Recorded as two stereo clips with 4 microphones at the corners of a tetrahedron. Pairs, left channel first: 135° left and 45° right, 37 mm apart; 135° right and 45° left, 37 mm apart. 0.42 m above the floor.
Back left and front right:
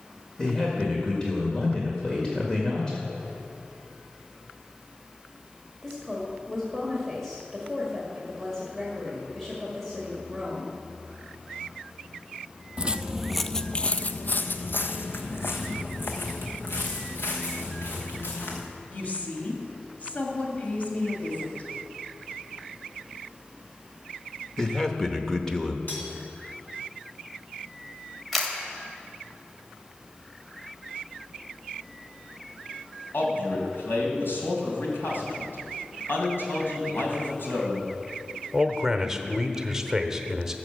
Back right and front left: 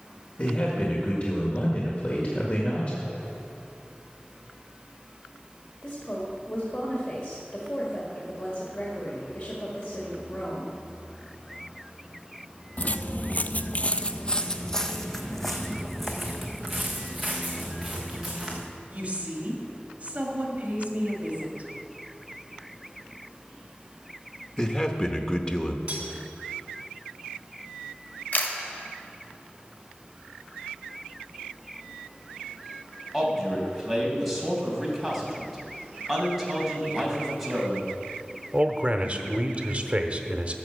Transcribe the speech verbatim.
They have been a good deal in London of late, have they not? This Pope was Boniface, the fourth after the Blessed Gregory, Bishop of the city of Rome. You see, someone pays me a visit. They have been a good deal of... Obdurate claim the sort of recalcitrant, unintelligent life of its own. Old Grannis winked his face in his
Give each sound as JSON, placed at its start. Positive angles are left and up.
{"t": 0.4, "sound": "a man speaking", "azimuth_deg": -165, "distance_m": 1.7}
{"t": 5.8, "sound": "a woman speaking", "azimuth_deg": -145, "distance_m": 1.9}
{"t": 12.8, "sound": "footsteps", "azimuth_deg": -100, "distance_m": 0.7}
{"t": 18.9, "sound": "a woman speaking", "azimuth_deg": 90, "distance_m": 2.0}
{"t": 24.6, "sound": "a man speaking", "azimuth_deg": -170, "distance_m": 0.8}
{"t": 25.9, "sound": "cutlery clinking", "azimuth_deg": 95, "distance_m": 2.5}
{"t": 28.3, "sound": "a camera shutter", "azimuth_deg": -140, "distance_m": 1.9}
{"t": 33.1, "sound": "a man speaking", "azimuth_deg": 130, "distance_m": 3.0}
{"t": 38.5, "sound": "a man speaking", "azimuth_deg": 20, "distance_m": 0.9}